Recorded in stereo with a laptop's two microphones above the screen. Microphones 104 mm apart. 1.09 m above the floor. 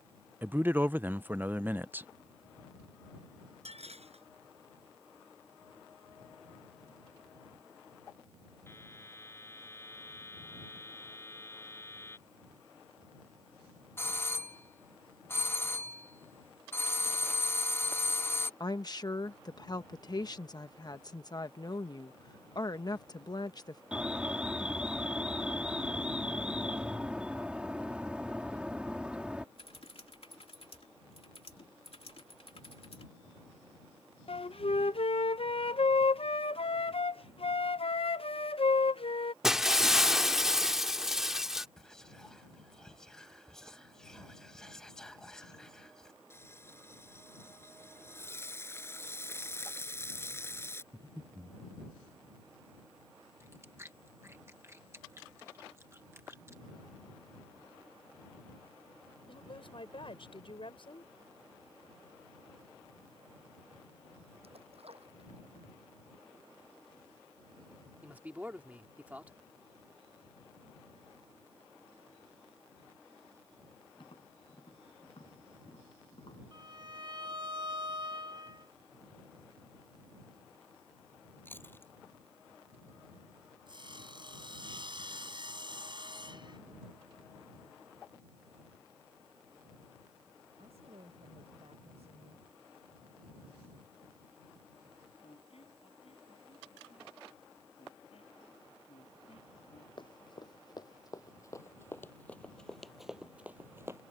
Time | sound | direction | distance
0.4 | a man speaking | 20° right (ahead or behind) | ?
3.6 | dishes clattering | 80° right | ?
8.7 | a buzzer | 25° left (ahead or behind) | ?
14.0 | a doorbell | 20° left (ahead or behind) | ?
18.6 | a woman speaking | 40° left (ahead or behind) | ?
23.9 | an alarm | 10° right (ahead or behind) | ?
29.6 | typing on a keyboard | 65° left (ahead or behind) | ?
34.3 | a flute | 60° left (ahead or behind) | ?
39.4 | breaking glass | 5° right (ahead or behind) | ?
41.8 | whispering | 5° left (ahead or behind) | ?
46.3 | frying | 25° left (ahead or behind) | ?
50.9 | breathing | 35° right (ahead or behind) | ?
53.4 | chewing | 25° right (ahead or behind) | ?
59.3 | a woman speaking | 55° left (ahead or behind) | ?
64.4 | a splash | 70° right (ahead or behind) | ?
68.0 | a man speaking | 15° right (ahead or behind) | ?
74.0 | tapping | 55° left (ahead or behind) | ?
76.5 | a violin | 45° right (ahead or behind) | ?
81.5 | chewing | 20° left (ahead or behind) | ?
83.7 | sawing | 50° right (ahead or behind) | ?
90.6 | a woman speaking | 85° right | ?
95.2 | a squeak | 65° left (ahead or behind) | ?
100.0 | running footsteps | 45° left (ahead or behind) | ?